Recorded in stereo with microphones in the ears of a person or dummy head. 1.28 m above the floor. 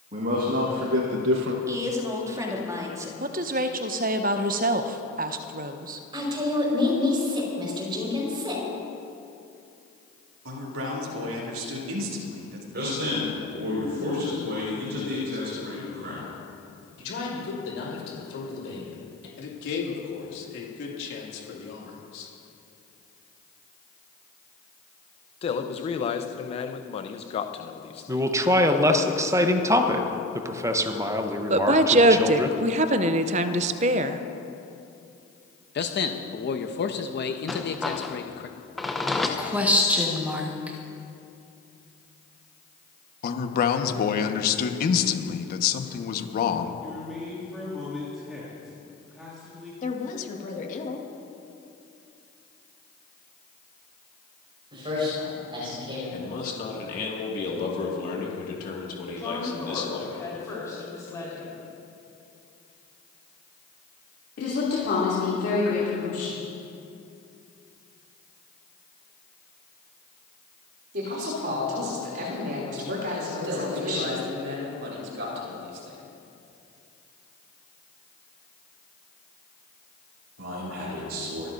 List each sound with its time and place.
0.1 s a man speaking: 35° right (ahead or behind), 1.8 m; by 1.6 s 65° right (ahead or behind), 1.3 m
1.7 s a woman speaking: 20° right (ahead or behind), 2.5 m
3.2 s a woman speaking: 40° right (ahead or behind), 0.6 m
6.1 s a woman speaking: 30° right (ahead or behind), 4.5 m
10.4 s a man speaking: 85° right, 2.5 m
12.7 s a man speaking: 55° right (ahead or behind), 5 m
17.0 s a man speaking: 75° left (ahead or behind), 4.5 m
19.4 s a man speaking: 70° left (ahead or behind), 2.5 m
25.4 s a man speaking: 35° left (ahead or behind), 0.8 m
28.1 s a man speaking: 20° right (ahead or behind), 0.9 m
31.5 s a woman speaking: 40° right (ahead or behind), 0.6 m
35.8 s a man speaking: 50° left (ahead or behind), 0.8 m
37.5 s a rattle: 5° left (ahead or behind), 0.8 m
39.4 s a woman speaking: 5° right (ahead or behind), 1.5 m
43.2 s a man speaking: 55° left (ahead or behind), 1.3 m
46.8 s a man speaking: centre (ahead or behind), 2.5 m
49.8 s a woman speaking: 45° left (ahead or behind), 1.8 m
54.7 s a man speaking: 25° right (ahead or behind), 5 m
56.1 s a man speaking: 50° left (ahead or behind), 2 m
59.1 s a woman speaking: 20° left (ahead or behind), 4.5 m
64.4 s a woman speaking: 60° left (ahead or behind), 3 m
70.9 s a man speaking: 50° right (ahead or behind), 3 m
73.4 s a man speaking: 70° right (ahead or behind), 4.5 m
80.4 s a man speaking: 85° right, 2.5 m